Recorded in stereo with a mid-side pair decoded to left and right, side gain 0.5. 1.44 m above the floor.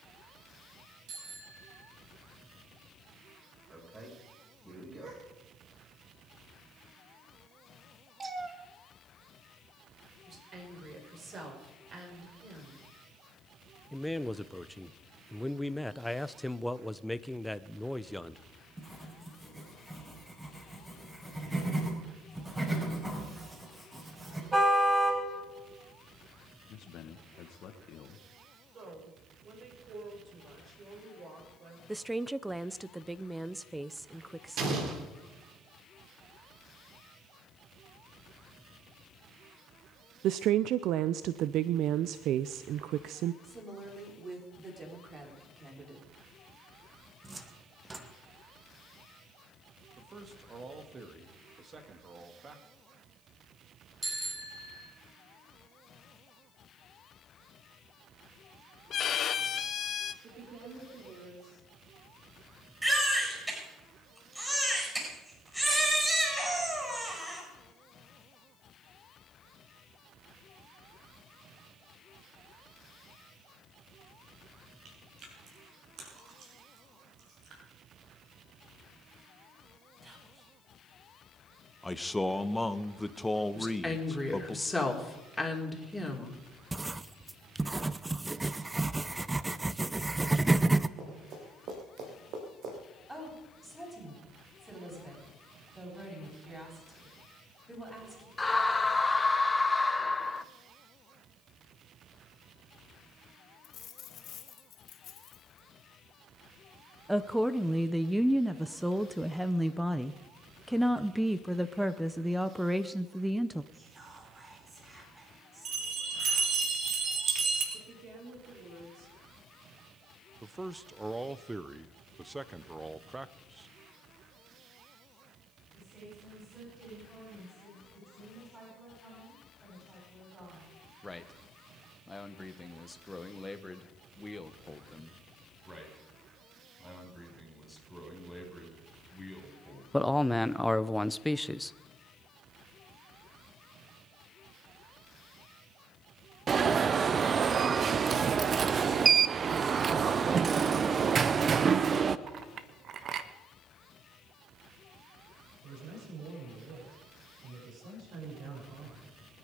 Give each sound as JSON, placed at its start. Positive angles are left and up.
{"t": 1.1, "sound": "a bicycle bell", "azimuth_deg": -65, "distance_m": 9.5}
{"t": 3.7, "sound": "a man speaking", "azimuth_deg": -20, "distance_m": 7.0}
{"t": 5.0, "sound": "a gasp", "azimuth_deg": -55, "distance_m": 7.0}
{"t": 8.2, "sound": "a cat meowing", "azimuth_deg": -30, "distance_m": 1.9}
{"t": 10.3, "sound": "a woman speaking", "azimuth_deg": -40, "distance_m": 6.0}
{"t": 13.9, "sound": "a man speaking", "azimuth_deg": 5, "distance_m": 0.7}
{"t": 18.8, "sound": "writing", "azimuth_deg": -20, "distance_m": 5.5}
{"t": 24.5, "sound": "a car horn", "azimuth_deg": -25, "distance_m": 4.5}
{"t": 26.7, "sound": "a man speaking", "azimuth_deg": 65, "distance_m": 1.7}
{"t": 28.7, "sound": "a woman speaking", "azimuth_deg": -50, "distance_m": 6.5}
{"t": 31.9, "sound": "a woman speaking", "azimuth_deg": -10, "distance_m": 0.8}
{"t": 34.6, "sound": "an explosion", "azimuth_deg": -60, "distance_m": 3.0}
{"t": 40.2, "sound": "a woman speaking", "azimuth_deg": -70, "distance_m": 0.5}
{"t": 43.4, "sound": "a woman speaking", "azimuth_deg": -35, "distance_m": 4.5}
{"t": 47.2, "sound": "a cupboard door", "azimuth_deg": -20, "distance_m": 1.9}
{"t": 50.0, "sound": "a man speaking", "azimuth_deg": -35, "distance_m": 2.5}
{"t": 54.0, "sound": "a bicycle bell", "azimuth_deg": -15, "distance_m": 9.0}
{"t": 58.9, "sound": "a violin", "azimuth_deg": 55, "distance_m": 0.9}
{"t": 60.2, "sound": "a woman speaking", "azimuth_deg": -50, "distance_m": 4.0}
{"t": 62.8, "sound": "a baby crying", "azimuth_deg": -10, "distance_m": 7.5}
{"t": 74.8, "sound": "chewing", "azimuth_deg": -65, "distance_m": 6.5}
{"t": 80.0, "sound": "whispering", "azimuth_deg": -30, "distance_m": 8.5}
{"t": 81.8, "sound": "a man speaking", "azimuth_deg": 10, "distance_m": 1.0}
{"t": 83.5, "sound": "a woman speaking", "azimuth_deg": 10, "distance_m": 3.5}
{"t": 86.7, "sound": "writing", "azimuth_deg": -15, "distance_m": 0.7}
{"t": 91.0, "sound": "running footsteps", "azimuth_deg": -70, "distance_m": 4.5}
{"t": 93.1, "sound": "a woman speaking", "azimuth_deg": -15, "distance_m": 8.0}
{"t": 98.4, "sound": "a scream", "azimuth_deg": 20, "distance_m": 1.2}
{"t": 103.6, "sound": "a dropped coin", "azimuth_deg": 55, "distance_m": 3.0}
{"t": 107.1, "sound": "a woman speaking", "azimuth_deg": -5, "distance_m": 0.7}
{"t": 113.7, "sound": "whispering", "azimuth_deg": -20, "distance_m": 10.0}
{"t": 115.7, "sound": "a bell", "azimuth_deg": -55, "distance_m": 3.0}
{"t": 117.7, "sound": "a woman speaking", "azimuth_deg": -60, "distance_m": 4.0}
{"t": 120.4, "sound": "a man speaking", "azimuth_deg": -15, "distance_m": 0.9}
{"t": 125.7, "sound": "a woman speaking", "azimuth_deg": -15, "distance_m": 9.0}
{"t": 131.0, "sound": "a man speaking", "azimuth_deg": 20, "distance_m": 1.5}
{"t": 135.7, "sound": "a man speaking", "azimuth_deg": 5, "distance_m": 5.5}
{"t": 139.9, "sound": "a man speaking", "azimuth_deg": 10, "distance_m": 0.7}
{"t": 146.5, "sound": "an alarm", "azimuth_deg": -40, "distance_m": 0.7}
{"t": 152.3, "sound": "a clink", "azimuth_deg": -55, "distance_m": 1.1}
{"t": 155.6, "sound": "a man speaking", "azimuth_deg": -70, "distance_m": 7.5}